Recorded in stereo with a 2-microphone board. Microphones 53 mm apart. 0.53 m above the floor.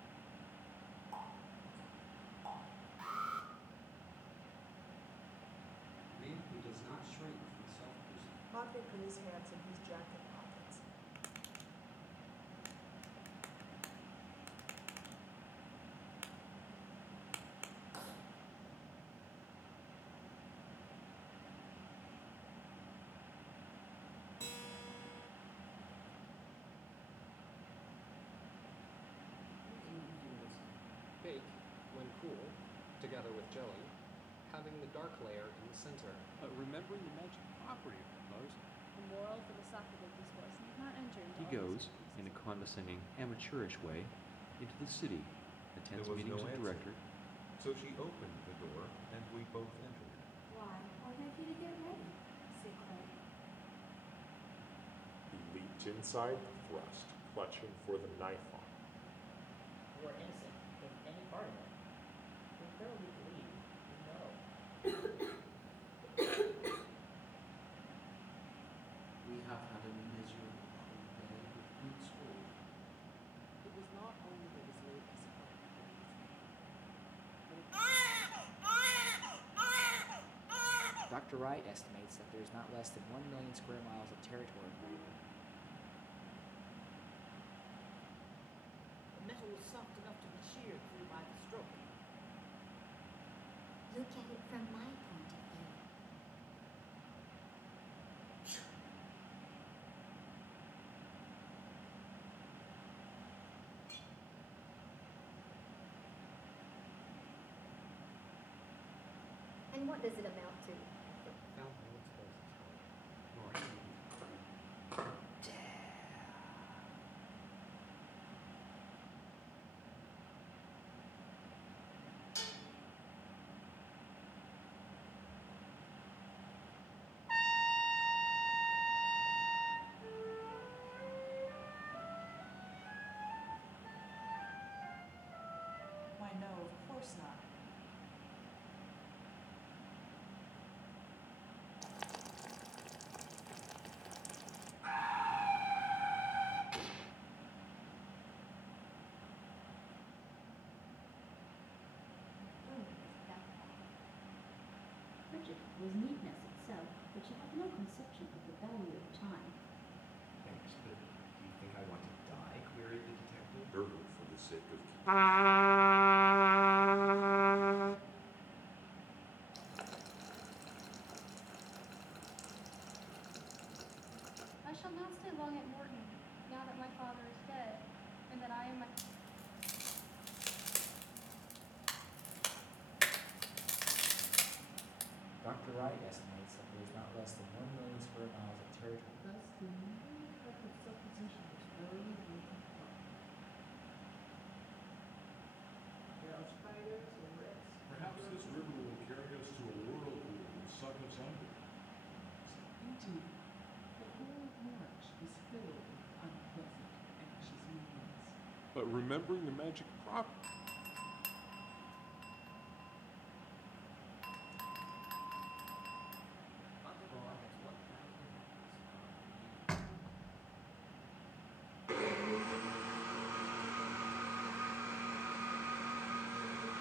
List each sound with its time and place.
1.1 s a running tap: 80° right, 7.5 m
3.0 s an alarm: 25° right (ahead or behind), 2.5 m
6.1 s a man speaking: 15° right (ahead or behind), 8 m
8.5 s a woman speaking: 65° right (ahead or behind), 1.9 m
11.2 s tapping: 50° right (ahead or behind), 1.0 m
17.9 s writing: 70° right (ahead or behind), 7.5 m
24.4 s a guitar: 60° left (ahead or behind), 1.9 m
29.6 s a man speaking: 45° right (ahead or behind), 10 m
31.2 s a man speaking: 25° right (ahead or behind), 1.7 m
36.4 s a man speaking: 15° left (ahead or behind), 0.7 m
39.0 s a woman speaking: 10° right (ahead or behind), 0.6 m
41.4 s a man speaking: 25° left (ahead or behind), 0.8 m
45.9 s a man speaking: 45° left (ahead or behind), 1.9 m
50.5 s a woman speaking: 50° left (ahead or behind), 4.5 m
55.3 s a man speaking: 50° right (ahead or behind), 1.3 m
59.9 s a man speaking: 5° right (ahead or behind), 2 m
64.8 s a cough: 45° left (ahead or behind), 1.3 m
69.2 s a man speaking: 5° left (ahead or behind), 7 m
73.6 s a woman speaking: 15° right (ahead or behind), 1.5 m
77.7 s a baby crying: 35° right (ahead or behind), 1.1 m
81.1 s a man speaking: 15° right (ahead or behind), 0.9 m
84.8 s a piano: 60° right (ahead or behind), 6 m
89.2 s a man speaking: 25° right (ahead or behind), 1.7 m
93.9 s a woman speaking: 5° left (ahead or behind), 1.8 m
98.4 s a sneeze: 30° right (ahead or behind), 8.5 m
103.9 s a clink: 60° left (ahead or behind), 3 m
109.7 s a woman speaking: 45° right (ahead or behind), 1.7 m
111.4 s a man speaking: 45° right (ahead or behind), 2 m
113.5 s chopping: 35° right (ahead or behind), 9 m
115.4 s whispering: 35° left (ahead or behind), 3.5 m
122.3 s dishes clattering: 75° left (ahead or behind), 2.5 m
125.2 s breathing: 50° left (ahead or behind), 1.3 m
127.3 s a trumpet: 10° left (ahead or behind), 1.0 m
130.0 s a flute: 15° right (ahead or behind), 6.5 m
136.2 s a woman speaking: 5° left (ahead or behind), 3.5 m
141.8 s boiling: 5° left (ahead or behind), 0.6 m
144.8 s a scream: 45° right (ahead or behind), 5 m
146.7 s an explosion: 25° right (ahead or behind), 0.7 m
152.4 s a woman speaking: 55° right (ahead or behind), 4.5 m
155.3 s a woman speaking: 20° left (ahead or behind), 3.5 m
160.4 s a man speaking: 30° left (ahead or behind), 5.5 m
163.7 s a man speaking: 55° right (ahead or behind), 2.5 m
165.1 s a trumpet: 50° left (ahead or behind), 0.7 m
169.5 s boiling: centre (ahead or behind), 2.0 m
174.6 s a woman speaking: 20° right (ahead or behind), 2.5 m
179.0 s a crack: 10° left (ahead or behind), 2.5 m
185.4 s a man speaking: 70° right (ahead or behind), 3.5 m
189.2 s a woman speaking: 30° left (ahead or behind), 8 m
196.2 s a woman speaking: 55° right (ahead or behind), 5 m
197.9 s a man speaking: 40° left (ahead or behind), 4 m
202.8 s a woman speaking: 20° left (ahead or behind), 3 m
208.8 s a man speaking: 5° left (ahead or behind), 0.7 m
210.4 s a doorbell: centre (ahead or behind), 1.8 m
216.8 s a man speaking: 5° left (ahead or behind), 3.5 m
219.7 s knocking: 10° left (ahead or behind), 1.5 m
221.9 s a blender: 80° right, 5.5 m